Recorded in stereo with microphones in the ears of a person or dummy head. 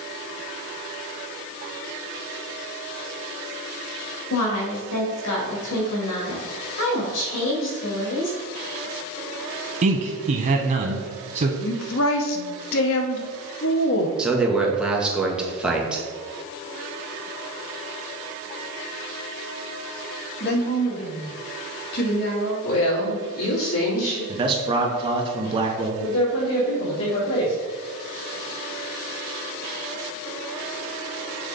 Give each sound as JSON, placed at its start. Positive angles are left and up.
{"t": 4.3, "sound": "a woman speaking", "side_deg": 75, "distance_m": 2.5}
{"t": 9.8, "sound": "a man speaking", "side_deg": -45, "distance_m": 0.9}
{"t": 11.6, "sound": "a woman speaking", "side_deg": 65, "distance_m": 1.1}
{"t": 14.2, "sound": "a man speaking", "side_deg": -5, "distance_m": 1.5}
{"t": 20.4, "sound": "a woman speaking", "side_deg": 60, "distance_m": 2.5}
{"t": 22.6, "sound": "a woman speaking", "side_deg": 80, "distance_m": 3.0}
{"t": 24.3, "sound": "a man speaking", "side_deg": -30, "distance_m": 1.6}
{"t": 26.0, "sound": "a man speaking", "side_deg": 80, "distance_m": 1.9}